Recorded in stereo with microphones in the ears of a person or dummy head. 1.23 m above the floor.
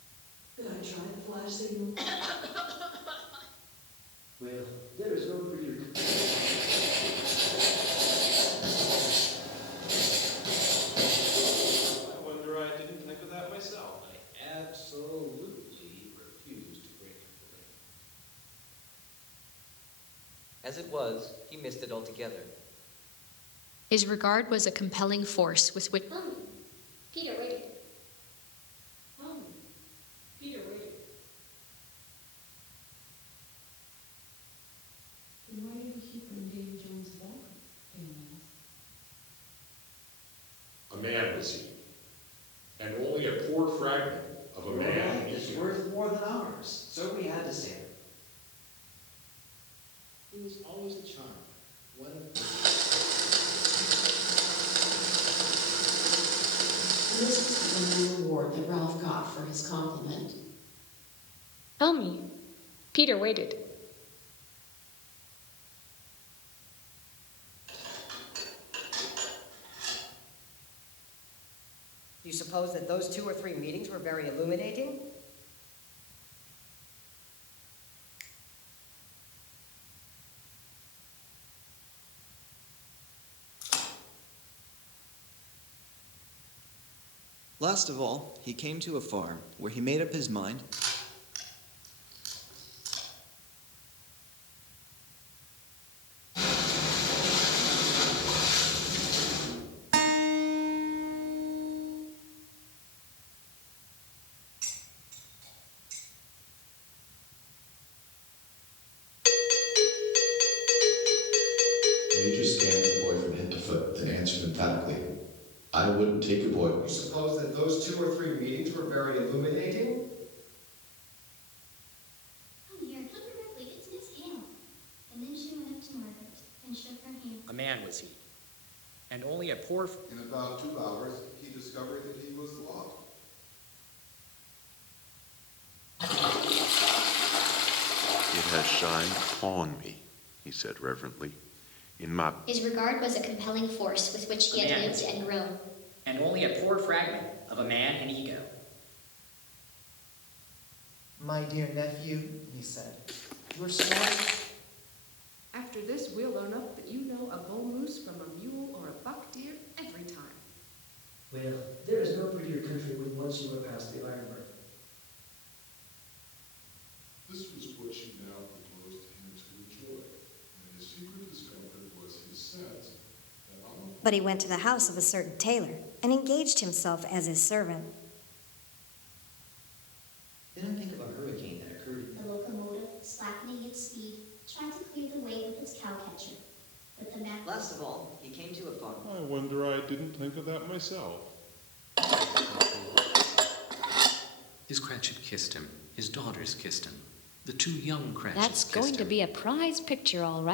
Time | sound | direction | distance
0.6 | a woman speaking | 65° right (ahead or behind) | 4.5 m
2.0 | a cough | 5° right (ahead or behind) | 1.8 m
4.4 | a man speaking | 20° right (ahead or behind) | 3.5 m
6.0 | writing | 25° right (ahead or behind) | 6.5 m
12.0 | a man speaking | 40° left (ahead or behind) | 8.5 m
14.0 | a man speaking | 40° right (ahead or behind) | 4 m
20.6 | a man speaking | centre (ahead or behind) | 1.7 m
23.9 | a woman speaking | 75° left (ahead or behind) | 0.6 m
26.1 | a woman speaking | 25° right (ahead or behind) | 3 m
29.2 | a woman speaking | 55° right (ahead or behind) | 8.5 m
35.5 | a woman speaking | 35° left (ahead or behind) | 5.5 m
40.9 | a man speaking | 25° right (ahead or behind) | 3.5 m
44.7 | a man speaking | 35° left (ahead or behind) | 3 m
50.3 | a man speaking | 35° right (ahead or behind) | 4 m
52.4 | a blender | 45° right (ahead or behind) | 1.5 m
57.1 | a woman speaking | 35° left (ahead or behind) | 5 m
61.8 | a woman speaking | 25° left (ahead or behind) | 0.8 m
67.7 | dishes clattering | 85° right | 5.5 m
72.2 | a man speaking | 50° left (ahead or behind) | 1.5 m
78.2 | a finger snap | 5° right (ahead or behind) | 1.0 m
83.6 | a splash | 75° left (ahead or behind) | 2.5 m
87.6 | a man speaking | 30° right (ahead or behind) | 0.5 m
90.7 | a camera shutter | 70° right (ahead or behind) | 3.5 m
96.3 | breathing | 25° left (ahead or behind) | 7.5 m
99.9 | a guitar | 55° right (ahead or behind) | 3 m
104.6 | cutlery clinking | 85° right | 7 m
109.2 | a doorbell | 55° left (ahead or behind) | 3 m
112.1 | a man speaking | 35° right (ahead or behind) | 8 m
116.8 | a man speaking | 80° right | 6 m
122.7 | a woman speaking | 10° right (ahead or behind) | 5.5 m
127.5 | a man speaking | 60° right (ahead or behind) | 0.6 m
130.1 | a man speaking | 80° left | 3 m
136.0 | a toilet flushing | 20° left (ahead or behind) | 1.1 m
138.3 | a man speaking | 5° left (ahead or behind) | 0.5 m
142.5 | a woman speaking | 45° left (ahead or behind) | 3 m
144.5 | a man speaking | 60° right (ahead or behind) | 2 m
151.2 | a man speaking | 20° left (ahead or behind) | 1.9 m
153.1 | a pop | 5° left (ahead or behind) | 1.0 m
155.5 | a woman speaking | 60° right (ahead or behind) | 1.7 m
161.3 | a man speaking | 60° right (ahead or behind) | 7.5 m
167.3 | a man speaking | 45° left (ahead or behind) | 9 m
174.0 | a woman speaking | 45° left (ahead or behind) | 0.7 m
180.6 | a man speaking | 35° right (ahead or behind) | 4 m
182.2 | a woman speaking | 45° right (ahead or behind) | 8.5 m
187.4 | a man speaking | 5° right (ahead or behind) | 3.5 m
189.0 | a man speaking | 30° right (ahead or behind) | 0.7 m
192.0 | dishes clattering | 25° right (ahead or behind) | 0.7 m
194.7 | a man speaking | 65° left (ahead or behind) | 1.5 m
198.3 | a woman speaking | 45° left (ahead or behind) | 0.6 m